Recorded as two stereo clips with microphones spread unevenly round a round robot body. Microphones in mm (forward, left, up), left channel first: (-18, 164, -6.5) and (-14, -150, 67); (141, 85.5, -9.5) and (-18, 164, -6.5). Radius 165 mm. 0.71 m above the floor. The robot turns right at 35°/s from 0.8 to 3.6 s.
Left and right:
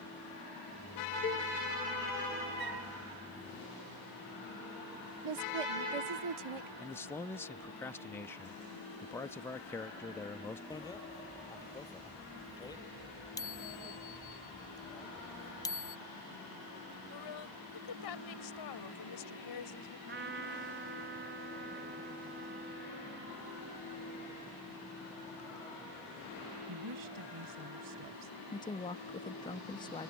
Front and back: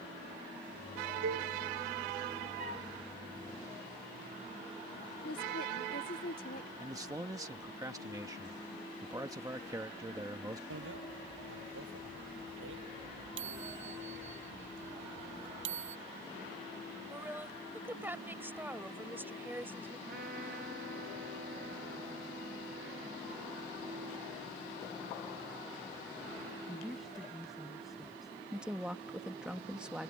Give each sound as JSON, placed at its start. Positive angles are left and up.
{"t": 1.2, "sound": "a cowbell", "azimuth_deg": 155}
{"t": 2.6, "sound": "a flute", "azimuth_deg": -145}
{"t": 5.2, "sound": "a woman speaking", "azimuth_deg": -75}
{"t": 6.8, "sound": "a man speaking", "azimuth_deg": 115}
{"t": 10.7, "sound": "a bicycle bell", "azimuth_deg": 170}
{"t": 17.1, "sound": "a woman speaking", "azimuth_deg": 75}
{"t": 20.1, "sound": "a trumpet", "azimuth_deg": -145}
{"t": 26.7, "sound": "a woman speaking", "azimuth_deg": -115}
{"t": 28.5, "sound": "a woman speaking", "azimuth_deg": 75}